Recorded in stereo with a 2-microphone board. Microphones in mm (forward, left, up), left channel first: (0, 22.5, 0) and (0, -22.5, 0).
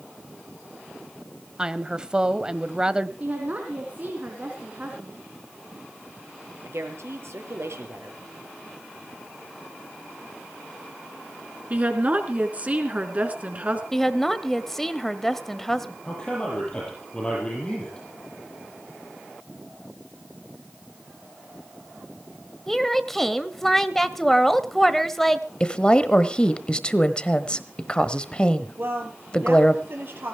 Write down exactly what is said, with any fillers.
I am her foe and would rather... You have not yet seen her destined cousin. Guaranteed circulation better. He had not yet seen her destined husband. He had not yet seen her destined husband. How can I repent when I really mean it? Here I came, flying back to our old quarters like... If light or heat is too intense, it causes pain. Well, the glare of...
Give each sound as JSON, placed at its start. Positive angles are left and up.
{"t": 1.6, "sound": "a woman speaking", "side_deg": -20, "distance_m": 1.1}
{"t": 3.2, "sound": "a woman speaking", "side_deg": -35, "distance_m": 3.5}
{"t": 6.6, "sound": "a woman speaking", "side_deg": -80, "distance_m": 4.5}
{"t": 11.7, "sound": "a woman speaking", "side_deg": -35, "distance_m": 4.0}
{"t": 13.9, "sound": "a woman speaking", "side_deg": 5, "distance_m": 1.2}
{"t": 16.1, "sound": "a man speaking", "side_deg": 20, "distance_m": 8.0}
{"t": 22.7, "sound": "a woman speaking", "side_deg": 5, "distance_m": 1.3}
{"t": 25.6, "sound": "a woman speaking", "side_deg": 20, "distance_m": 1.3}
{"t": 28.8, "sound": "a woman speaking", "side_deg": -55, "distance_m": 7.0}